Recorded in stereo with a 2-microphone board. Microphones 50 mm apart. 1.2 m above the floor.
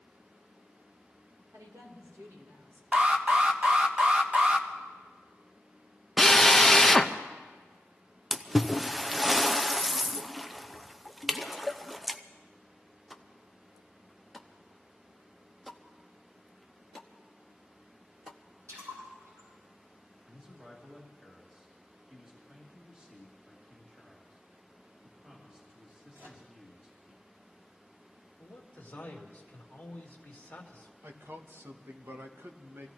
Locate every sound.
1.5 s a woman speaking: 85° right, 3 m; by 2.8 s 75° right (ahead or behind), 4 m
2.9 s an alarm: 25° right (ahead or behind), 0.9 m
6.2 s a drill: 5° left (ahead or behind), 0.6 m
8.3 s a splash: 5° right (ahead or behind), 0.6 m
13.1 s a pop: centre (ahead or behind), 1.0 m
18.7 s a splash: 80° right, 6.5 m
20.3 s a man speaking: 20° right (ahead or behind), 2.5 m
26.1 s a microwave: 50° right (ahead or behind), 1.9 m
28.4 s a man speaking: 30° left (ahead or behind), 2.0 m
31.0 s a man speaking: 50° right (ahead or behind), 0.9 m